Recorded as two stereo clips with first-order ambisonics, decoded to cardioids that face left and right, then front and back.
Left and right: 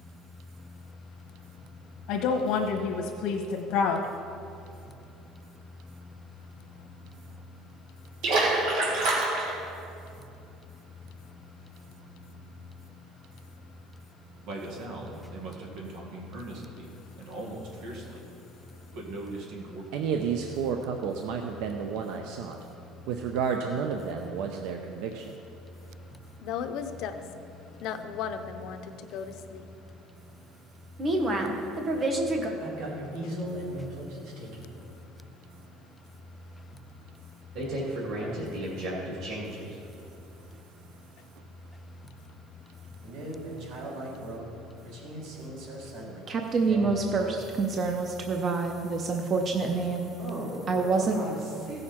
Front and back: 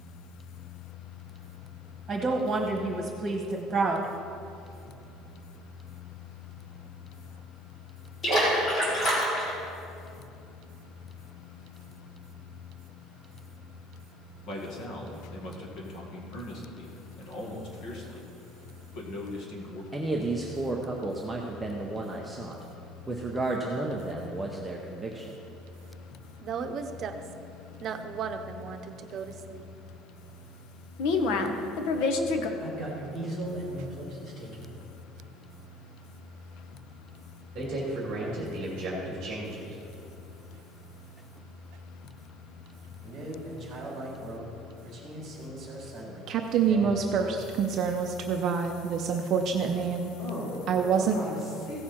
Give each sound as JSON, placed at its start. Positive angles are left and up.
{"t": 2.1, "sound": "a woman speaking", "azimuth_deg": 110, "distance_m": 1.1}
{"t": 8.2, "sound": "a splash", "azimuth_deg": -65, "distance_m": 2.5}
{"t": 14.4, "sound": "a man speaking", "azimuth_deg": -50, "distance_m": 2.0}
{"t": 19.9, "sound": "a man speaking", "azimuth_deg": -95, "distance_m": 0.6}
{"t": 26.4, "sound": "a woman speaking", "azimuth_deg": 125, "distance_m": 0.6}
{"t": 31.0, "sound": "a woman speaking", "azimuth_deg": -20, "distance_m": 1.2}
{"t": 32.6, "sound": "a man speaking", "azimuth_deg": -80, "distance_m": 3.5}
{"t": 37.5, "sound": "a man speaking", "azimuth_deg": -120, "distance_m": 2.5}
{"t": 43.0, "sound": "a man speaking", "azimuth_deg": -115, "distance_m": 3.5}
{"t": 46.3, "sound": "a woman speaking", "azimuth_deg": -145, "distance_m": 0.6}
{"t": 50.2, "sound": "a woman speaking", "azimuth_deg": -40, "distance_m": 4.0}